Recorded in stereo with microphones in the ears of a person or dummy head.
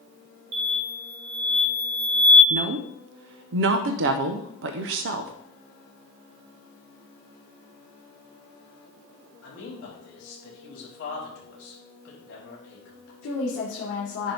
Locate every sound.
0.5 s an explosion: 60° right (ahead or behind), 1.8 m
2.5 s a woman speaking: 55° right (ahead or behind), 0.6 m
9.4 s a man speaking: 70° left (ahead or behind), 4.5 m
13.2 s a woman speaking: 80° left, 3 m